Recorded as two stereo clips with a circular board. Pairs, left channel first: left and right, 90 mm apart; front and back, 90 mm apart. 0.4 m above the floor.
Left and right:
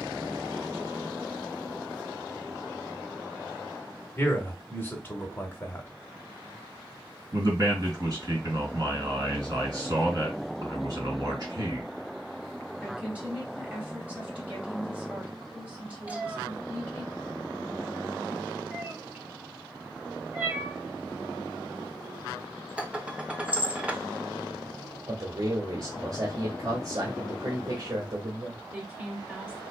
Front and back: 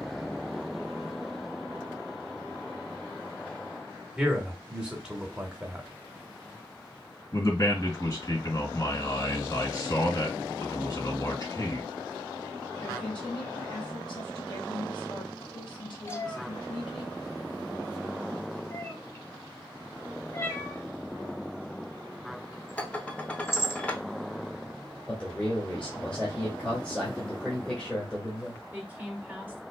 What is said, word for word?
Era used it to look like that. When the bandage was taken off my eyes, I saw that I was in a large cave. I continued my efforts after getting this dark place until it was completed. But the real reason was that he had caught sight of the pretty picture at the window. They came past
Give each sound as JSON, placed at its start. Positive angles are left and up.
{"t": 4.2, "sound": "a man speaking", "azimuth_deg": 115, "distance_m": 1.1}
{"t": 7.3, "sound": "a man speaking", "azimuth_deg": -45, "distance_m": 2.5}
{"t": 12.8, "sound": "a woman speaking", "azimuth_deg": -15, "distance_m": 2.5}
{"t": 16.1, "sound": "a cat meowing", "azimuth_deg": -30, "distance_m": 0.6}
{"t": 22.8, "sound": "dishes clattering", "azimuth_deg": -40, "distance_m": 0.7}
{"t": 25.1, "sound": "a man speaking", "azimuth_deg": -70, "distance_m": 1.3}
{"t": 28.7, "sound": "a woman speaking", "azimuth_deg": -135, "distance_m": 1.2}